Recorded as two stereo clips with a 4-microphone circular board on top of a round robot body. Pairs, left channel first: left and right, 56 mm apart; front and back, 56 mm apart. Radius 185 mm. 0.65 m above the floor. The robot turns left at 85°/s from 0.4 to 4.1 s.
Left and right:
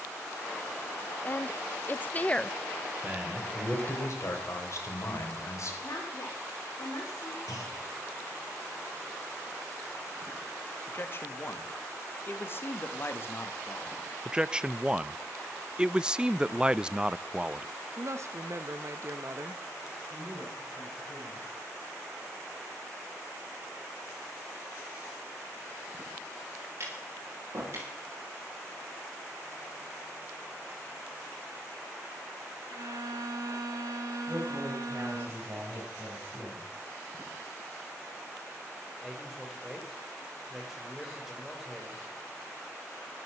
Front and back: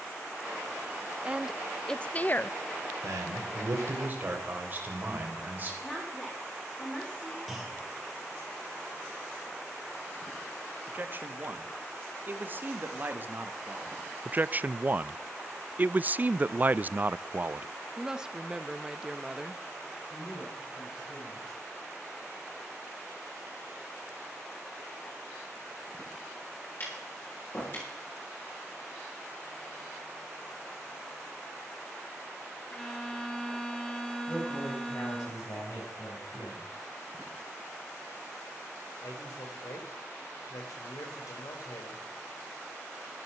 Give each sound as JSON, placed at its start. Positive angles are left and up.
{"t": 1.2, "sound": "a woman speaking", "azimuth_deg": 125, "distance_m": 0.5}
{"t": 3.0, "sound": "a man speaking", "azimuth_deg": -145, "distance_m": 3.5}
{"t": 5.8, "sound": "a woman speaking", "azimuth_deg": 75, "distance_m": 2.5}
{"t": 7.5, "sound": "a clunk", "azimuth_deg": 90, "distance_m": 3.0}
{"t": 10.9, "sound": "a man speaking", "azimuth_deg": 130, "distance_m": 1.5}
{"t": 14.2, "sound": "a man speaking", "azimuth_deg": -155, "distance_m": 0.5}
{"t": 18.0, "sound": "a woman speaking", "azimuth_deg": -105, "distance_m": 1.0}
{"t": 20.1, "sound": "a man speaking", "azimuth_deg": -35, "distance_m": 7.0}
{"t": 26.8, "sound": "tapping", "azimuth_deg": -45, "distance_m": 8.5}
{"t": 32.7, "sound": "a violin", "azimuth_deg": -80, "distance_m": 1.6}
{"t": 34.3, "sound": "a woman speaking", "azimuth_deg": -35, "distance_m": 6.0}
{"t": 39.0, "sound": "a man speaking", "azimuth_deg": -5, "distance_m": 4.0}